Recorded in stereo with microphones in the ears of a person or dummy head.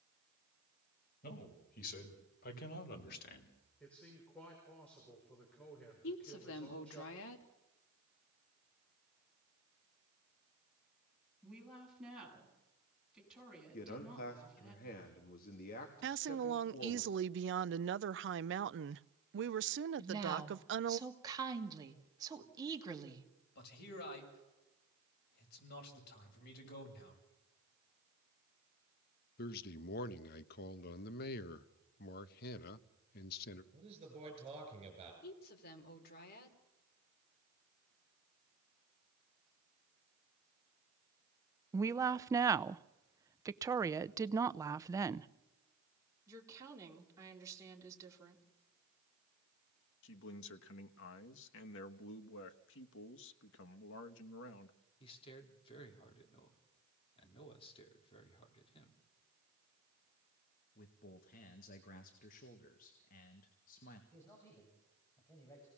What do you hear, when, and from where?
1.2 s a man speaking: 50° left (ahead or behind), 6 m; by 3.5 s 60° left (ahead or behind), 2.5 m
3.8 s a man speaking: 5° left (ahead or behind), 5.5 m
6.0 s a woman speaking: 75° left (ahead or behind), 3 m
11.4 s a woman speaking: 5° right (ahead or behind), 9 m
13.7 s a man speaking: 50° left (ahead or behind), 2 m
16.0 s a woman speaking: 65° right (ahead or behind), 0.6 m
20.0 s a woman speaking: 20° right (ahead or behind), 2 m
23.6 s a man speaking: 60° left (ahead or behind), 6.5 m
29.4 s a man speaking: 55° left (ahead or behind), 1.0 m
33.7 s a man speaking: 30° right (ahead or behind), 6 m
35.2 s a woman speaking: 55° left (ahead or behind), 3 m
41.7 s a woman speaking: 15° right (ahead or behind), 0.5 m
46.3 s a woman speaking: 20° right (ahead or behind), 3 m
50.0 s a man speaking: 70° left (ahead or behind), 1.2 m
55.0 s a man speaking: 30° left (ahead or behind), 3.5 m
60.8 s a man speaking: 45° left (ahead or behind), 1.7 m
64.1 s a man speaking: 15° left (ahead or behind), 6 m